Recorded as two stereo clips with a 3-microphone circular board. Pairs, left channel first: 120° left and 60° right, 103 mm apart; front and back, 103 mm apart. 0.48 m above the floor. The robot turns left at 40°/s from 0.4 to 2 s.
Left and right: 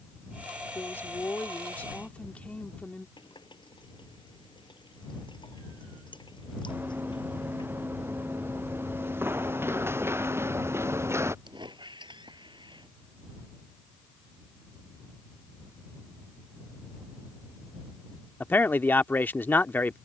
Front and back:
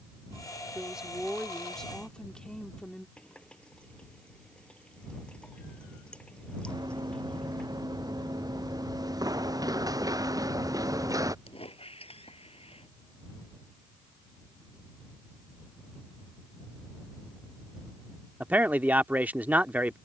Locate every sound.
0.8 s a woman speaking: 120° left; by 3.1 s 70° left
3.2 s a running tap: 80° left
6.7 s running footsteps: 130° right; by 11.4 s 125° right
11.5 s a squeak: 20° right
18.4 s a man speaking: 145° left